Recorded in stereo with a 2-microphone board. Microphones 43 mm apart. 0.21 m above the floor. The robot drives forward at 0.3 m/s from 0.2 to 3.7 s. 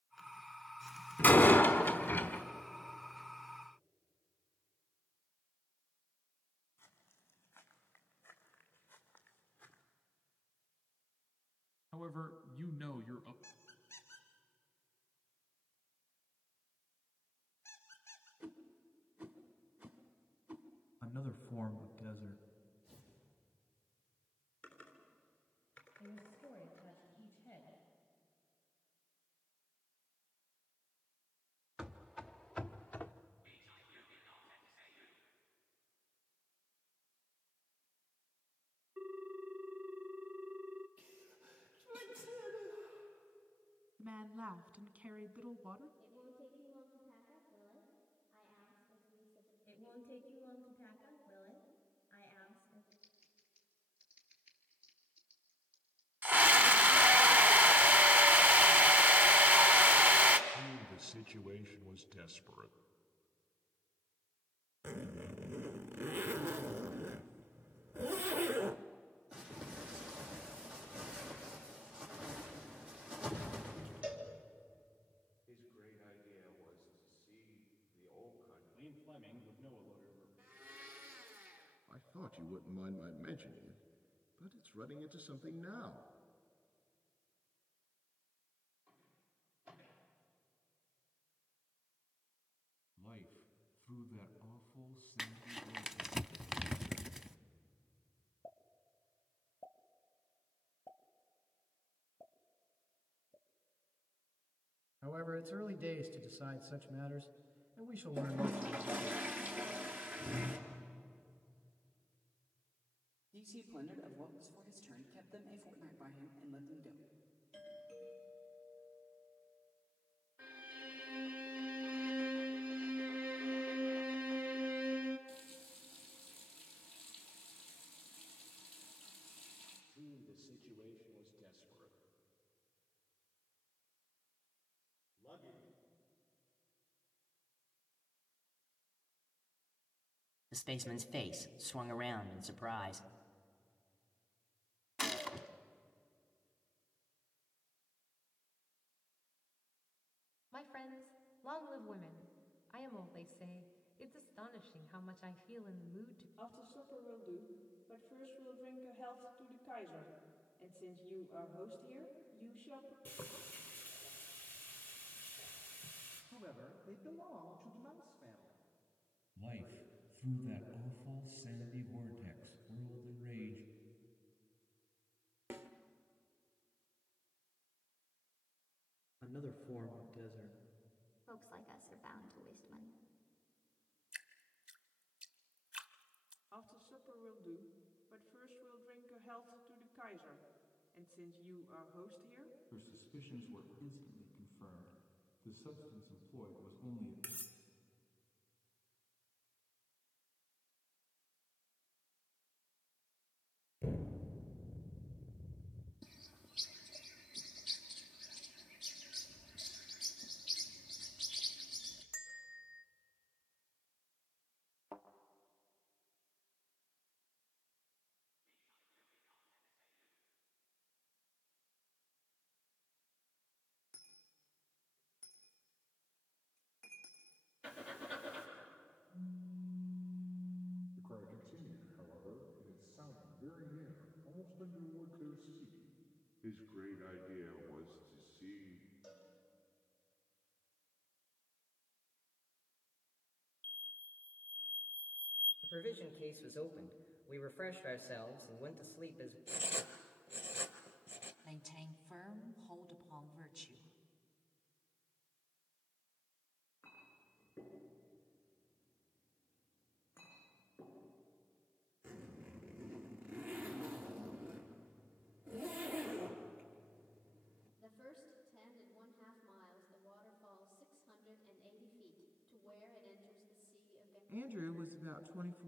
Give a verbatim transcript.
However, you know you're up. Another form of desert. There was a story attached to each head. The man laughed and carried little water. It won't take you long to pack up, will it? I asked as we said. It won't take you long to pack up, will it? I asked as... The situation was desperate. I thought you wouldn't mind my mentioning it, but it's running into something now. Life through that awful sandy desert. However, it's early days to decide such matters, and we shall learn much. D C plundered of what was for his turn, kept them a fortnight by him, and let them go. Soon the situation was desperate. Luggage. The spaceman's face swung around in surprise. My friends, long live women. I am old, they say. It's astonishing how much I feel in the mood to... After supper will do, but first we'll drink a health to the Kaiser. And since you are host here, you shall... However, they belong to the mouse family. Life through that awful sandy vortex, whirled in rage. Another form of desert. Folks like us are bound to waste money. After supper will do, but first we'll drink a health to the Kaiser. And since you are host here... Her suspicions were instantly confirmed. The substance employed was only a... His great idea was to see... The provision case was opened. We refreshed ourselves and went to sleep as... Maintain firm hold upon virtue. Andrew was about twenty-four.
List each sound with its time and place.
1.2 s a door slam: 45° left (ahead or behind), 1.2 m; by 2.4 s 50° left (ahead or behind), 1.1 m
6.8 s footsteps: 65° left (ahead or behind), 3.5 m; by 9.8 s 30° left (ahead or behind), 2.5 m
11.9 s a man speaking: 10° right (ahead or behind), 1.0 m
13.4 s a squeak: 80° left, 2 m
18.4 s a whoosh: 50° right (ahead or behind), 1.4 m
21.0 s a man speaking: 45° left (ahead or behind), 1.7 m
22.8 s tearing paper: 15° right (ahead or behind), 8.5 m
24.6 s typing on a keyboard: 30° left (ahead or behind), 3.5 m
26.0 s a woman speaking: 50° left (ahead or behind), 3.5 m
31.8 s running footsteps: 10° right (ahead or behind), 1.2 m; by 33.1 s 35° left (ahead or behind), 1.3 m
33.4 s whispering: 35° right (ahead or behind), 3.5 m
39.0 s a ringtone: 35° right (ahead or behind), 1.2 m
41.0 s a sneeze: 30° right (ahead or behind), 5 m
44.0 s a woman speaking: 40° right (ahead or behind), 1.5 m
46.0 s a woman speaking: 5° right (ahead or behind), 7.5 m
49.7 s a woman speaking: 50° left (ahead or behind), 4 m
52.9 s typing on a keyboard: 30° right (ahead or behind), 3 m
56.2 s a scream: 40° right (ahead or behind), 1.4 m
60.5 s a man speaking: 25° right (ahead or behind), 1.2 m
64.8 s a zipper: 65° right (ahead or behind), 0.8 m
69.3 s crumpling: 20° right (ahead or behind), 8.5 m
74.0 s a cowbell: 30° right (ahead or behind), 3 m
75.5 s a man speaking: 25° left (ahead or behind), 9.5 m
78.7 s a man speaking: 15° right (ahead or behind), 5.5 m
80.4 s a blender: 55° right (ahead or behind), 2 m
81.9 s a man speaking: 40° right (ahead or behind), 1.7 m
88.9 s a microwave: 45° right (ahead or behind), 8.5 m
93.0 s a man speaking: 35° left (ahead or behind), 1.9 m
95.2 s crumpling: 10° right (ahead or behind), 0.5 m
98.4 s a pop: 65° left (ahead or behind), 1.4 m
105.0 s a man speaking: 55° right (ahead or behind), 1.8 m
108.2 s a toilet flushing: 45° right (ahead or behind), 3 m
113.3 s a man speaking: 50° right (ahead or behind), 6 m
117.5 s a doorbell: 5° left (ahead or behind), 8 m
120.4 s a violin: 50° right (ahead or behind), 1.7 m
125.3 s a running tap: 10° left (ahead or behind), 4.5 m
129.9 s a man speaking: 25° right (ahead or behind), 8 m
135.2 s a man speaking: 30° left (ahead or behind), 9 m
140.5 s a man speaking: 5° right (ahead or behind), 1.2 m
145.0 s a gunshot: centre (ahead or behind), 1.0 m
150.5 s a woman speaking: 20° left (ahead or behind), 1.0 m
156.4 s a woman speaking: 20° left (ahead or behind), 5.5 m
163.1 s frying: 40° left (ahead or behind), 4.5 m
166.3 s a man speaking: 15° right (ahead or behind), 3 m
169.4 s a man speaking: 70° right (ahead or behind), 4.5 m
175.5 s a snare drum: 75° right (ahead or behind), 1.5 m
179.2 s a man speaking: 25° left (ahead or behind), 3 m
181.3 s a woman speaking: 30° left (ahead or behind), 2.5 m
184.1 s dripping: 25° right (ahead or behind), 0.7 m
186.5 s a woman speaking: 30° right (ahead or behind), 2 m
192.7 s a man speaking: 60° left (ahead or behind), 5 m
197.2 s cutlery clinking: 40° left (ahead or behind), 1.4 m
203.8 s an explosion: 50° left (ahead or behind), 1.8 m
206.0 s a bird: centre (ahead or behind), 2.0 m
212.1 s a bell: 20° right (ahead or behind), 1.4 m
214.9 s a thud: 40° right (ahead or behind), 1.5 m
218.4 s whispering: 30° right (ahead or behind), 6.5 m
223.9 s a dropped coin: 20° left (ahead or behind), 2.5 m
227.6 s breathing: 25° right (ahead or behind), 5.5 m
229.1 s a pop: 15° left (ahead or behind), 5.5 m
231.0 s a man speaking: 20° right (ahead or behind), 7 m
236.4 s a man speaking: 25° right (ahead or behind), 3 m
239.0 s a cowbell: 5° right (ahead or behind), 7 m
243.6 s an explosion: 55° left (ahead or behind), 1.1 m
245.6 s a man speaking: 40° left (ahead or behind), 2.5 m
249.5 s writing: 75° right (ahead or behind), 1.4 m
251.4 s a woman speaking: 15° right (ahead or behind), 1.7 m
256.8 s a clink: 65° left (ahead or behind), 8.5 m
262.0 s a zipper: 50° right (ahead or behind), 4 m
267.8 s a woman speaking: centre (ahead or behind), 8 m
274.3 s a woman speaking: 55° right (ahead or behind), 2 m